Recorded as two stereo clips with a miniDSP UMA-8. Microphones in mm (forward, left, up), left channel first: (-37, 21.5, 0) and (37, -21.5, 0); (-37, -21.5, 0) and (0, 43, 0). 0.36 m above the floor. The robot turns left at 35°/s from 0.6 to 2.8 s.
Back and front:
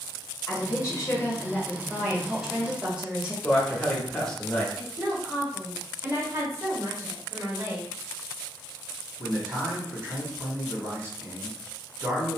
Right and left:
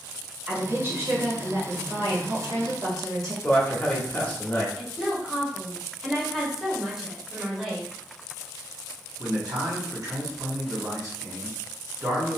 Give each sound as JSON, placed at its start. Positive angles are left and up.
{"t": 0.5, "sound": "a woman speaking", "azimuth_deg": 120, "distance_m": 1.6}
{"t": 3.4, "sound": "a man speaking", "azimuth_deg": -140, "distance_m": 0.9}
{"t": 4.8, "sound": "a woman speaking", "azimuth_deg": -20, "distance_m": 1.1}
{"t": 9.2, "sound": "a man speaking", "azimuth_deg": 25, "distance_m": 1.9}